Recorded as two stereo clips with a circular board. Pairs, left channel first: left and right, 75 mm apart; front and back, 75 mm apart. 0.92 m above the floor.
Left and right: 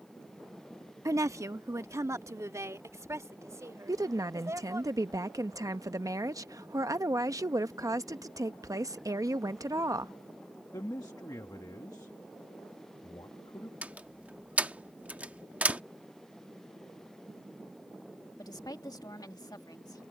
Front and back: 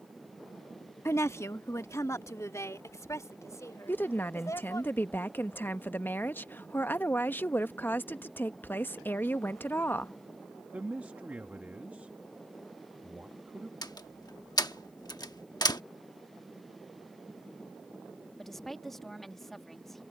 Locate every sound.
1.1 s a woman speaking: 50° right; by 4.9 s 45° right
3.9 s a woman speaking: 60° right
10.7 s a man speaking: 115° left
13.8 s a door slam: 20° right
18.4 s a woman speaking: 85° left